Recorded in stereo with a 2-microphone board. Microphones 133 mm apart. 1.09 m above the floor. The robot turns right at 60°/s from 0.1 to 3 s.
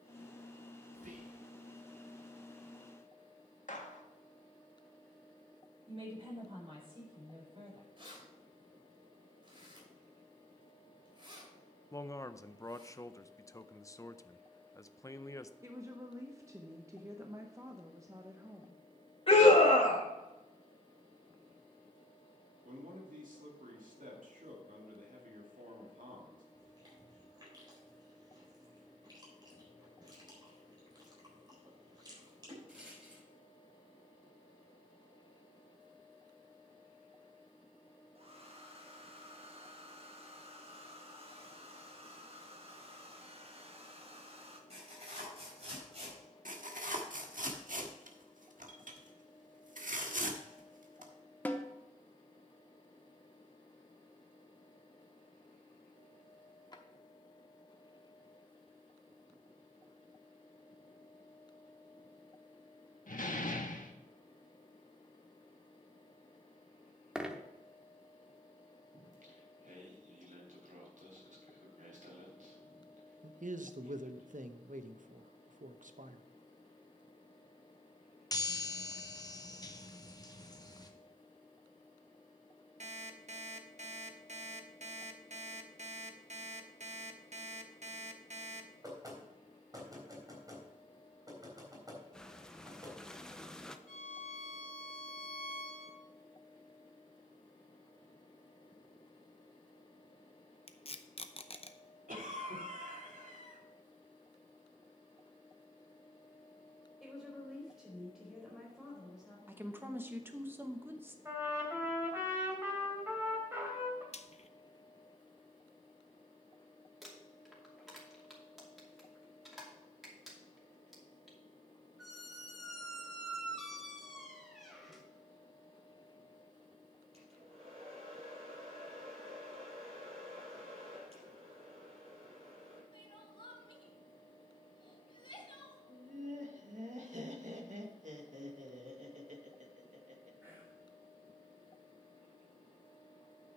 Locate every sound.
0.9 s whispering: 105° right, 0.6 m; by 1.5 s 75° right, 0.6 m
3.7 s a gunshot: 70° left (ahead or behind), 1.6 m
5.9 s a woman speaking: 45° right (ahead or behind), 4.5 m
8.0 s keys jangling: 40° right (ahead or behind), 3 m
11.9 s a man speaking: 25° left (ahead or behind), 0.5 m
15.6 s a woman speaking: 20° right (ahead or behind), 0.8 m
19.3 s a scream: 45° left (ahead or behind), 1.3 m
22.6 s a man speaking: 80° right, 2 m
26.6 s chewing: 30° right (ahead or behind), 4 m
32.7 s a rattle: 5° right (ahead or behind), 5 m
38.1 s a hair dryer: 45° right (ahead or behind), 1.4 m
44.7 s tearing paper: 55° right (ahead or behind), 3.5 m
46.5 s tearing paper: 80° right, 1.3 m
51.5 s a snare drum: 15° left (ahead or behind), 0.8 m
56.7 s a drawer: 30° left (ahead or behind), 1.0 m
63.1 s a door slam: 85° left, 1.0 m
67.2 s a dropped coin: 5° right (ahead or behind), 0.8 m
68.9 s singing: 70° right (ahead or behind), 3 m
73.2 s a man speaking: 75° right (ahead or behind), 0.7 m
78.3 s a chime: 30° left (ahead or behind), 0.9 m
82.8 s an alarm clock: 60° right (ahead or behind), 0.9 m
88.8 s knocking: 30° right (ahead or behind), 3.5 m
92.1 s breathing: 5° left (ahead or behind), 0.6 m
93.9 s a violin: 70° left (ahead or behind), 1.8 m
100.7 s tape being pulled: 45° left (ahead or behind), 0.6 m
102.1 s a cough: 80° right, 3 m
107.0 s a woman speaking: 5° right (ahead or behind), 4.5 m
109.5 s a woman speaking: 15° right (ahead or behind), 1.1 m
111.2 s a trumpet: 20° right (ahead or behind), 2.5 m
114.1 s frying: 55° left (ahead or behind), 0.5 m
117.0 s crumpling: centre (ahead or behind), 2.5 m
122.0 s a squeak: centre (ahead or behind), 2 m
127.1 s a hair dryer: 50° right (ahead or behind), 4.5 m
132.9 s crying: 40° left (ahead or behind), 2.5 m
135.9 s laughter: 65° right (ahead or behind), 1.8 m
140.4 s whispering: 15° right (ahead or behind), 4 m